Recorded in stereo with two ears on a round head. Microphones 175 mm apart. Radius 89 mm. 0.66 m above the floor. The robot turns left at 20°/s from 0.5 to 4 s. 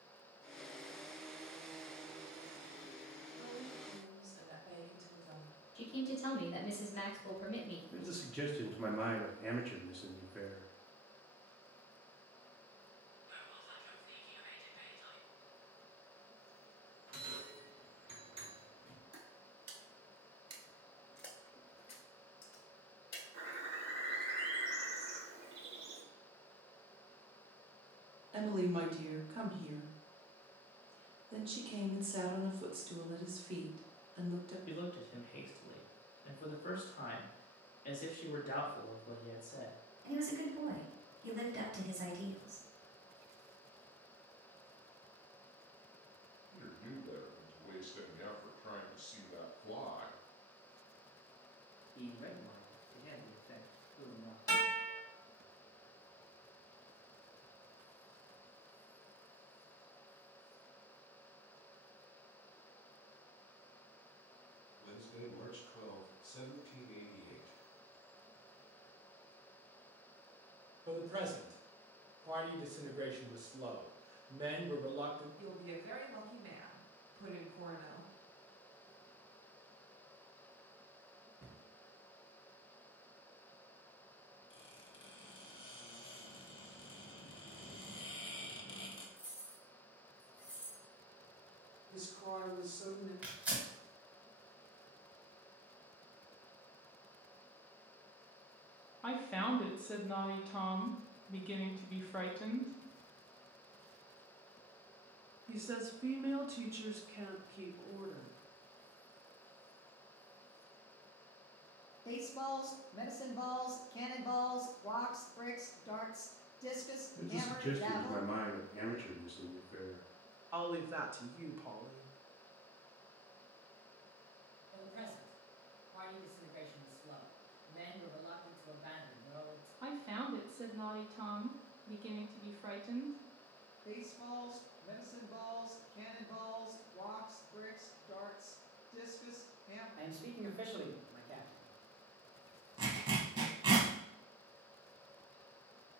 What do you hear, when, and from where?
3.4 s a woman speaking: 40° right (ahead or behind), 1.9 m; by 5.6 s 35° right (ahead or behind), 1.9 m
5.8 s a woman speaking: 35° left (ahead or behind), 1.4 m
7.9 s a man speaking: centre (ahead or behind), 0.5 m
13.3 s whispering: 20° right (ahead or behind), 1.3 m
17.1 s a bell: 30° right (ahead or behind), 1.5 m
19.1 s footsteps: 60° right (ahead or behind), 1.2 m; by 23.2 s 60° left (ahead or behind), 1.3 m
23.3 s a bird: 50° right (ahead or behind), 1.4 m
28.3 s a woman speaking: 30° right (ahead or behind), 0.9 m
34.7 s a man speaking: 45° left (ahead or behind), 1.1 m
40.0 s a woman speaking: 50° right (ahead or behind), 2 m
46.5 s a man speaking: 45° left (ahead or behind), 1.4 m
52.0 s a man speaking: 25° left (ahead or behind), 1.0 m
54.5 s a guitar: 20° left (ahead or behind), 1.8 m
64.8 s a man speaking: 25° left (ahead or behind), 1.9 m
70.9 s a man speaking: 20° right (ahead or behind), 0.8 m
75.4 s a woman speaking: 70° right (ahead or behind), 1.5 m
81.4 s a cupboard door: 15° right (ahead or behind), 1.3 m
84.5 s a squeak: 25° left (ahead or behind), 0.7 m
89.2 s keys jangling: 10° left (ahead or behind), 1.5 m
91.9 s a woman speaking: 45° right (ahead or behind), 1.8 m
93.2 s tearing paper: 10° right (ahead or behind), 1.3 m
99.0 s a woman speaking: 5° left (ahead or behind), 0.6 m
105.5 s a woman speaking: 15° right (ahead or behind), 0.6 m
112.0 s a woman speaking: 20° left (ahead or behind), 0.6 m
117.2 s a man speaking: 35° left (ahead or behind), 1.5 m
120.5 s a woman speaking: 10° right (ahead or behind), 0.5 m
124.7 s a man speaking: 50° right (ahead or behind), 1.7 m
129.8 s a woman speaking: 20° right (ahead or behind), 0.5 m
133.8 s a woman speaking: 20° left (ahead or behind), 0.7 m
140.0 s a man speaking: 45° right (ahead or behind), 1.6 m
142.8 s a zipper: 25° right (ahead or behind), 0.8 m